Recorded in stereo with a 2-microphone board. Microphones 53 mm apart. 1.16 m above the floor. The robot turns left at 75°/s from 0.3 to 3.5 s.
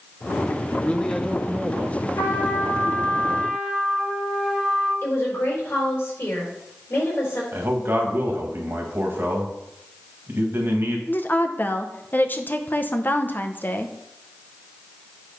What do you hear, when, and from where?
0.8 s a man speaking: 35° left, 0.8 m; by 2.1 s 60° right, 0.8 m
2.2 s a trumpet: 115° left, 2 m; by 4.9 s 15° left, 2 m
5.0 s a woman speaking: 45° left (ahead or behind), 4 m
7.5 s a man speaking: 45° right (ahead or behind), 1.5 m
11.1 s a woman speaking: 35° left (ahead or behind), 0.7 m